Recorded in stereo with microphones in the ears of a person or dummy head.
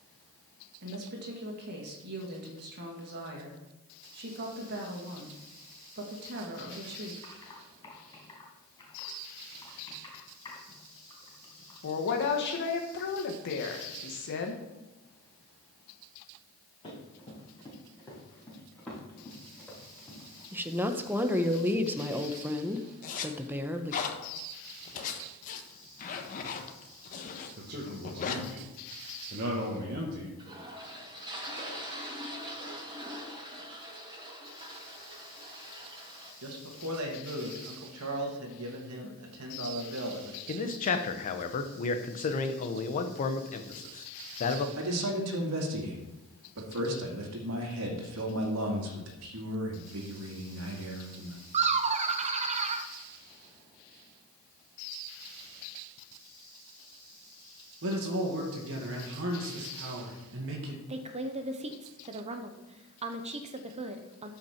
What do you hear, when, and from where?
0.8 s a woman speaking: 50° right (ahead or behind), 2 m
7.2 s typing on a keyboard: 25° left (ahead or behind), 3.5 m
11.8 s a woman speaking: 60° left (ahead or behind), 1.4 m
16.8 s running footsteps: 25° left (ahead or behind), 6 m; by 20.4 s centre (ahead or behind), 8 m
20.5 s a woman speaking: 15° right (ahead or behind), 0.9 m
23.0 s a zipper: 45° left (ahead or behind), 1.3 m
27.6 s a man speaking: 55° right (ahead or behind), 1.8 m
30.4 s a toilet flushing: 25° right (ahead or behind), 4.5 m
36.4 s a man speaking: 85° right, 1.9 m
40.5 s a man speaking: 40° left (ahead or behind), 1.0 m
44.8 s a man speaking: 75° right (ahead or behind), 2.5 m
51.5 s laughter: 35° right (ahead or behind), 0.8 m
57.8 s a man speaking: 70° right (ahead or behind), 2 m
60.9 s a woman speaking: 30° right (ahead or behind), 0.9 m